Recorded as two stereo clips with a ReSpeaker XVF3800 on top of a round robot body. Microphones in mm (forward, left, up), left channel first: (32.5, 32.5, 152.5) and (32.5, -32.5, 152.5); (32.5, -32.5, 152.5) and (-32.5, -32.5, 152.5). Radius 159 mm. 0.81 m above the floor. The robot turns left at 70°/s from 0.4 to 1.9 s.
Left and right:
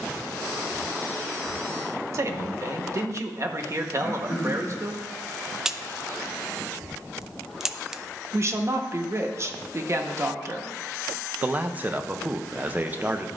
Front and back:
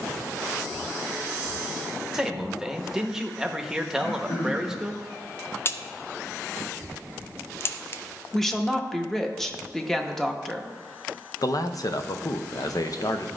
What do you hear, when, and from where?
2.1 s a man speaking: 100° right, 1.1 m
3.9 s throat clearing: 20° right, 3 m
5.7 s a crack: 10° right, 0.6 m
8.3 s a woman speaking: 85° right, 1.0 m
11.4 s a man speaking: 25° right, 0.7 m